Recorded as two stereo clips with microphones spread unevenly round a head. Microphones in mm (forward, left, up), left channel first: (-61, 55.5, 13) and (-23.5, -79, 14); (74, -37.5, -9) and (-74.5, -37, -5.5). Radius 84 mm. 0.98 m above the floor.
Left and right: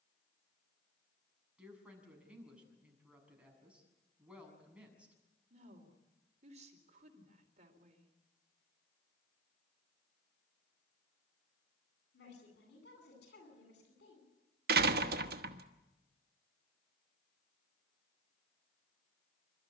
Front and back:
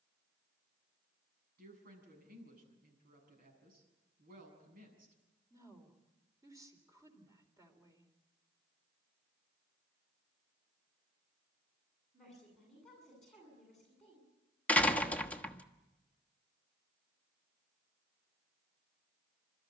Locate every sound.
1.6 s a woman speaking: 155° right, 7.5 m
5.5 s a woman speaking: 115° right, 4 m
12.1 s a woman speaking: 90° left, 9.5 m
14.7 s a door slam: 80° right, 1.2 m